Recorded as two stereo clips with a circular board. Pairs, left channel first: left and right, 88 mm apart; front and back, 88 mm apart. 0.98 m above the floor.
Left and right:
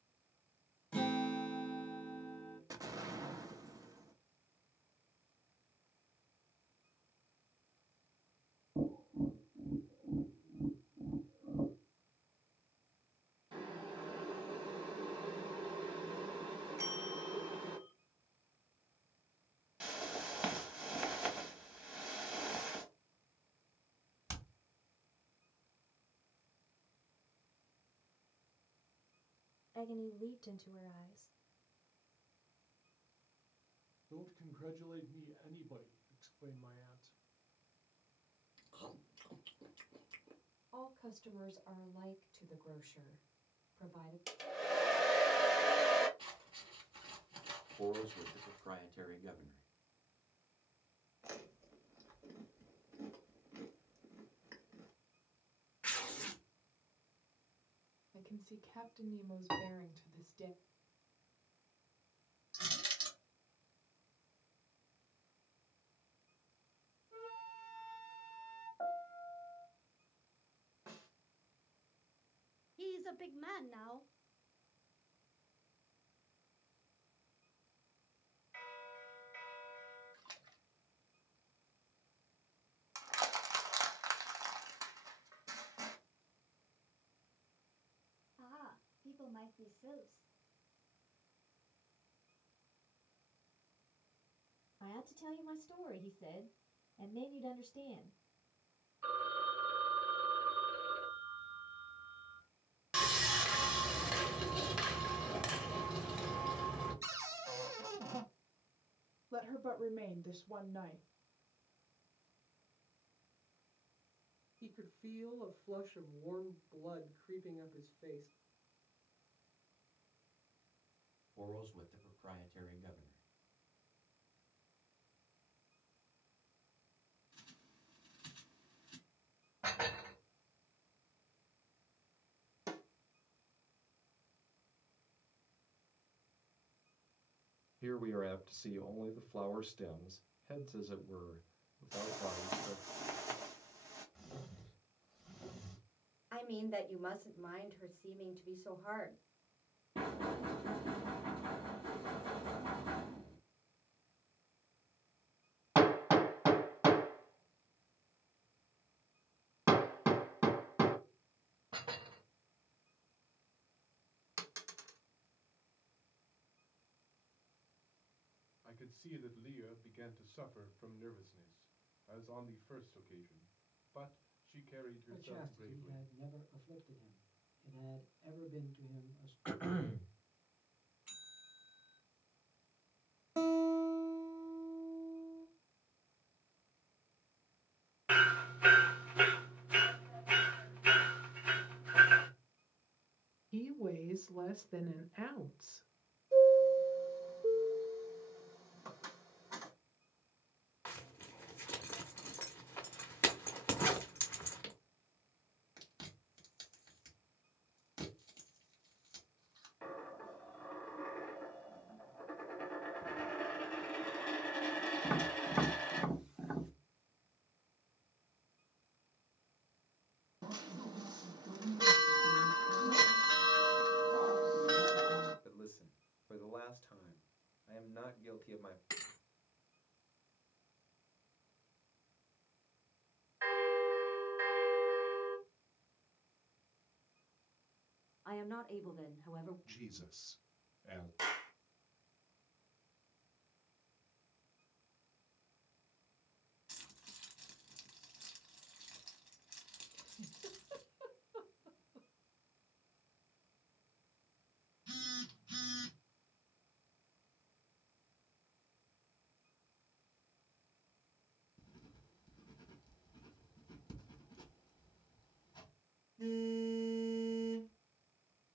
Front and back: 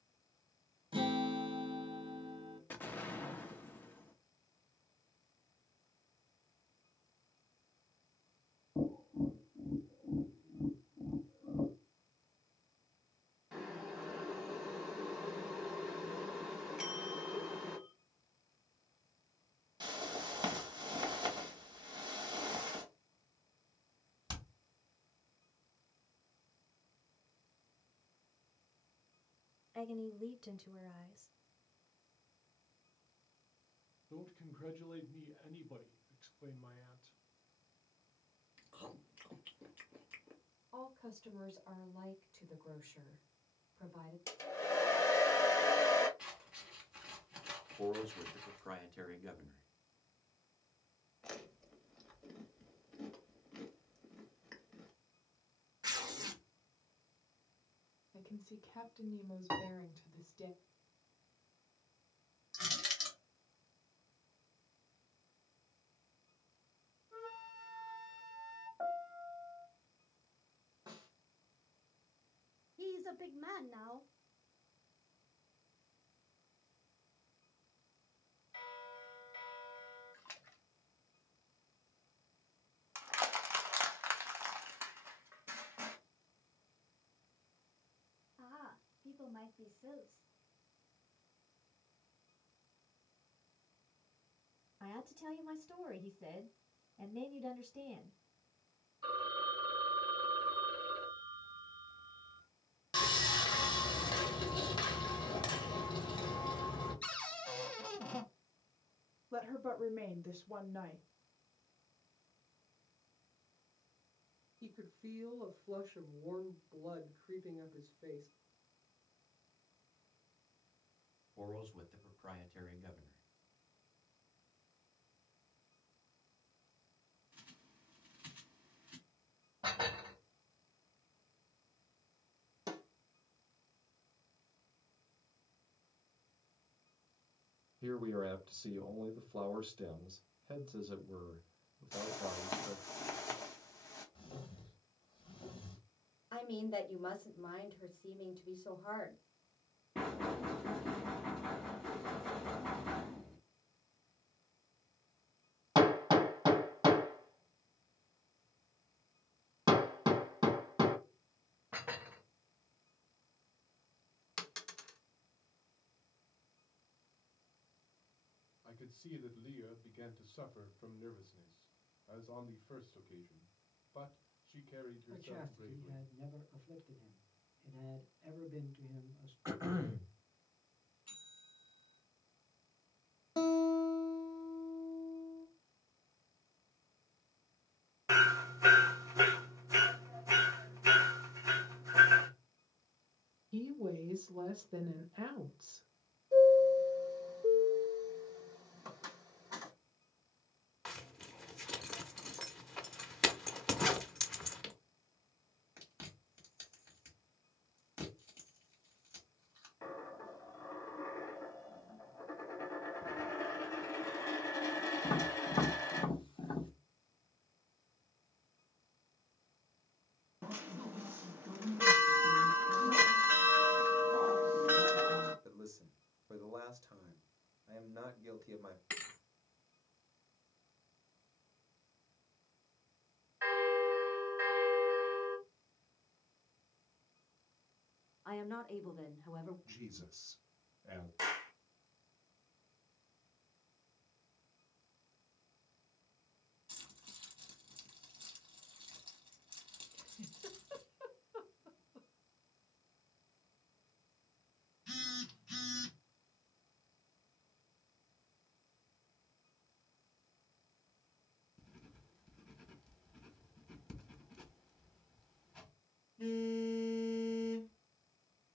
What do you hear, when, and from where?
0.9 s a guitar: 165° left, 0.7 m
2.7 s an explosion: 60° right, 0.6 m
8.8 s tapping: 70° right, 1.1 m
13.5 s boiling: 95° right, 1.6 m
16.8 s a bell: 105° right, 0.5 m
19.8 s a whoosh: 165° right, 1.1 m
24.3 s hammering: 145° right, 1.4 m
29.7 s a woman speaking: 100° left, 0.9 m
34.1 s a man speaking: 70° right, 0.7 m
38.6 s chewing: 110° right, 0.9 m
40.7 s a woman speaking: 120° right, 1.4 m
44.3 s a hair dryer: straight ahead, 0.8 m
46.2 s scissors: 100° right, 1.2 m
47.8 s a man speaking: 95° right, 1.0 m
51.2 s chewing: 75° right, 0.8 m
55.8 s tearing paper: 160° left, 0.6 m
58.1 s a woman speaking: 50° right, 0.9 m
59.5 s a piano: 155° right, 0.9 m
62.5 s crushing: 95° right, 1.7 m
67.1 s a flute: 90° right, 1.5 m
68.8 s a piano: 130° left, 0.8 m
70.9 s a snare drum: 145° right, 1.4 m
72.8 s a woman speaking: straight behind, 0.6 m
78.5 s a bell: 15° left, 0.7 m
80.1 s a splash: 60° right, 0.7 m
83.0 s crushing: 125° right, 0.5 m
88.4 s a woman speaking: 120° right, 0.9 m
94.8 s a woman speaking: 95° left, 0.9 m
99.0 s a phone ringing: 145° right, 1.2 m
102.9 s sawing: 10° right, 0.9 m
107.0 s a cupboard door: 65° right, 0.6 m
109.3 s a woman speaking: 115° right, 1.0 m
114.6 s a woman speaking: 140° right, 1.2 m
121.4 s a man speaking: 95° right, 1.7 m
127.3 s a bird: 110° right, 1.7 m
129.6 s dishes clattering: 155° right, 1.2 m
132.7 s a snare drum: 140° right, 0.9 m
137.8 s a man speaking: 165° right, 0.8 m
141.9 s a whoosh: 45° right, 0.8 m
144.2 s a whoosh: straight ahead, 0.8 m
146.3 s a woman speaking: 20° right, 0.9 m
149.9 s knocking: 85° right, 1.4 m
155.8 s hammering: 150° right, 1.6 m
161.7 s dishes clattering: 110° right, 0.5 m
164.4 s a dropped coin: 75° right, 0.6 m
168.6 s a man speaking: 20° right, 1.0 m
175.1 s a man speaking: 110° right, 1.2 m
179.4 s throat clearing: 160° left, 0.9 m
181.1 s a bell: 165° right, 1.1 m
183.4 s a guitar: 35° right, 0.8 m
188.1 s hammering: 155° right, 0.6 m
193.5 s a woman speaking: 165° right, 0.8 m
196.3 s a chime: 140° right, 1.3 m
200.8 s a zipper: 80° left, 0.7 m
205.8 s chewing: 120° right, 1.6 m
209.8 s a dropped coin: 20° left, 1.0 m
215.0 s tapping: 10° right, 0.6 m
220.4 s a chime: 115° right, 0.6 m
225.4 s a man speaking: 150° left, 0.7 m
228.9 s a thud: 65° left, 0.7 m
233.4 s a bell: 135° right, 0.9 m
238.2 s a woman speaking: 45° left, 0.7 m
239.7 s a man speaking: straight behind, 1.0 m
241.2 s a clap: 135° right, 1.0 m
246.7 s keys jangling: 170° right, 0.9 m
249.9 s a giggle: 105° right, 0.6 m
254.9 s a phone buzzing: 90° right, 1.6 m
261.6 s writing: 80° left, 0.8 m
266.2 s a phone buzzing: 65° right, 1.1 m